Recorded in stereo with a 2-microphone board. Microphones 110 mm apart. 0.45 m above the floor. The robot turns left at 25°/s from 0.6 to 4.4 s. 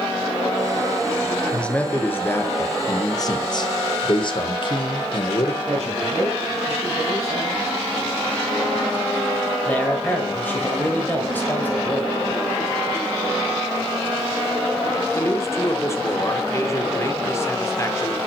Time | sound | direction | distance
1.5 | a man speaking | 170° left | 1.1 m
5.7 | a man speaking | 75° right (ahead or behind) | 4 m
9.7 | a man speaking | 15° left (ahead or behind) | 2 m
15.2 | a man speaking | 25° left (ahead or behind) | 1.1 m